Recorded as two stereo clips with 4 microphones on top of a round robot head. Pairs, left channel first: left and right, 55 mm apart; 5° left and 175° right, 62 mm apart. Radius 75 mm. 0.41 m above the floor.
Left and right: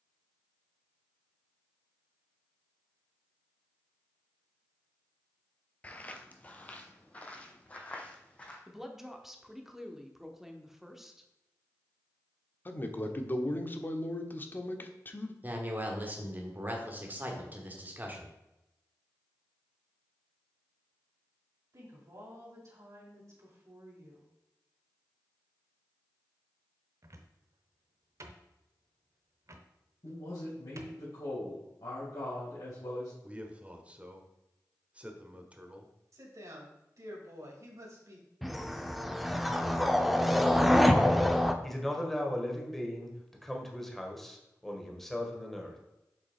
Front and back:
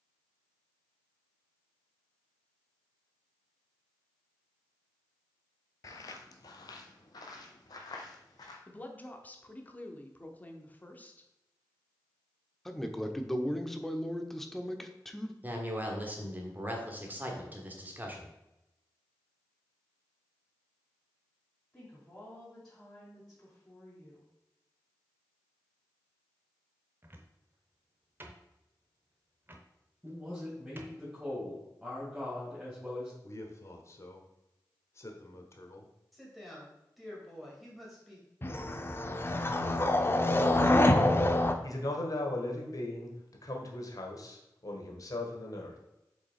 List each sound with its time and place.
5.8 s footsteps: 30° left, 0.5 m; by 8.6 s 25° left, 1.8 m
8.7 s a woman speaking: 15° right, 1.2 m
12.7 s a man speaking: 90° left, 1.0 m
15.4 s a man speaking: 130° right, 1.7 m
21.7 s a woman speaking: 75° right, 2.5 m
27.0 s a cupboard door: 120° right, 0.7 m
30.0 s a man speaking: 110° left, 3.5 m
33.2 s a man speaking: 25° right, 1.3 m
36.1 s a man speaking: 85° right, 2.5 m
38.4 s a whoosh: 5° right, 0.8 m
41.6 s a man speaking: 5° left, 1.8 m